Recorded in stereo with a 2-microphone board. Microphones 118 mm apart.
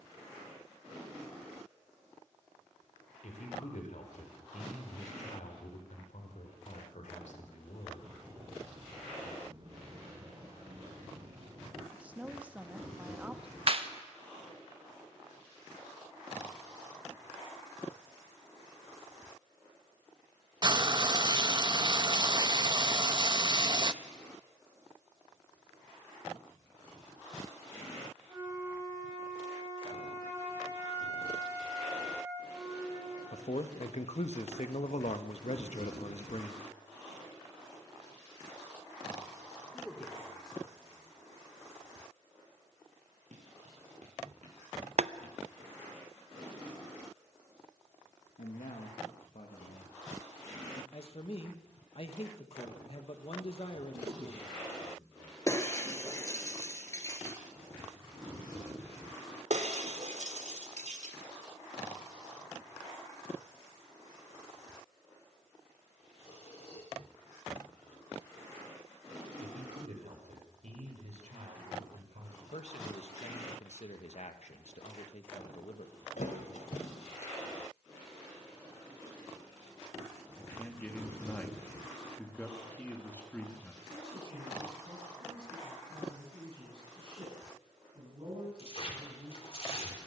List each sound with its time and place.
3.2 s a man speaking: 75° left (ahead or behind), 4 m
8.0 s footsteps: 40° right (ahead or behind), 8 m; by 11.8 s 45° right (ahead or behind), 5.5 m
11.9 s a woman speaking: 10° right (ahead or behind), 1.7 m
13.7 s a clap: 50° right (ahead or behind), 1.0 m
20.6 s frying: 35° right (ahead or behind), 0.6 m
28.3 s a flute: 25° right (ahead or behind), 8.5 m
33.3 s a man speaking: 65° left (ahead or behind), 1.2 m
39.7 s a man speaking: 5° left (ahead or behind), 4 m
43.3 s running footsteps: 70° right (ahead or behind), 5.5 m; by 46.0 s 60° right (ahead or behind), 7 m
45.0 s boiling: 60° right (ahead or behind), 0.6 m
48.4 s a man speaking: 75° left (ahead or behind), 2.5 m
50.9 s a man speaking: 50° left (ahead or behind), 1.6 m
53.9 s a man speaking: 60° right (ahead or behind), 3 m
55.5 s breaking glass: 25° left (ahead or behind), 2.5 m
59.5 s breaking glass: 65° right (ahead or behind), 1.9 m
66.2 s breathing: 55° left (ahead or behind), 3.5 m
69.4 s a man speaking: 70° right (ahead or behind), 5 m
72.4 s a man speaking: 65° left (ahead or behind), 1.8 m
76.2 s a thud: 75° left (ahead or behind), 3 m
80.4 s a man speaking: 15° left (ahead or behind), 2.5 m
83.8 s a man speaking: 45° right (ahead or behind), 10 m
88.6 s tearing paper: 50° left (ahead or behind), 4 m